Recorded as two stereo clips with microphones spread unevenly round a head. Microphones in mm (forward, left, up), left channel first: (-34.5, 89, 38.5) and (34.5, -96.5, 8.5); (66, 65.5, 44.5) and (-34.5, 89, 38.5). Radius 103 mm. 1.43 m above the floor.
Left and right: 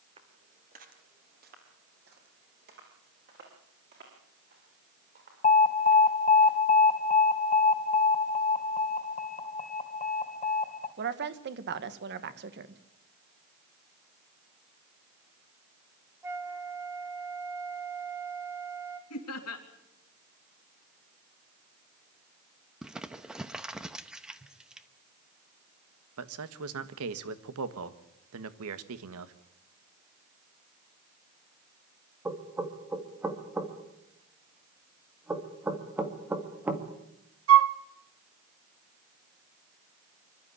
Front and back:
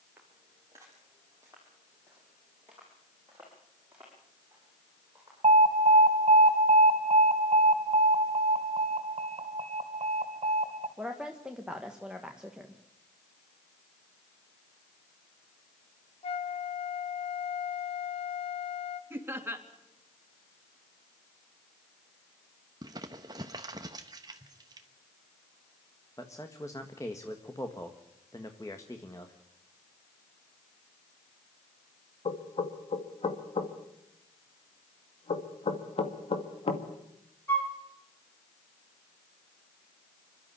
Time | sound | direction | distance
0.2 | footsteps | 125° right | 1.5 m
5.4 | an alarm | 165° left | 2.5 m
11.0 | a woman speaking | 110° right | 1.4 m
16.2 | a flute | 5° left | 1.5 m
19.1 | laughter | 100° left | 3 m
22.8 | crumpling | 170° right | 0.7 m
26.2 | a man speaking | 90° right | 1.3 m
32.2 | knocking | 15° left | 2 m
37.5 | a flute | 95° right | 1.2 m